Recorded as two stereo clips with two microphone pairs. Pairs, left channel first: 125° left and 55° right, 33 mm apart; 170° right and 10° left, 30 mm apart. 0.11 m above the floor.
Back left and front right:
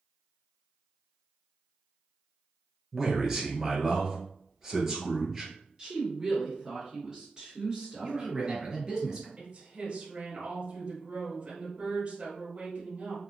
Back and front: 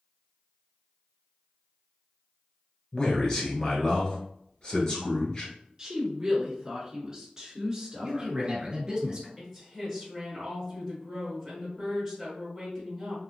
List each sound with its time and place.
2.9 s a man speaking: 125° right, 1.4 m
5.8 s a woman speaking: 30° right, 1.5 m
8.0 s a man speaking: 5° right, 1.7 m
9.4 s a woman speaking: 85° right, 1.5 m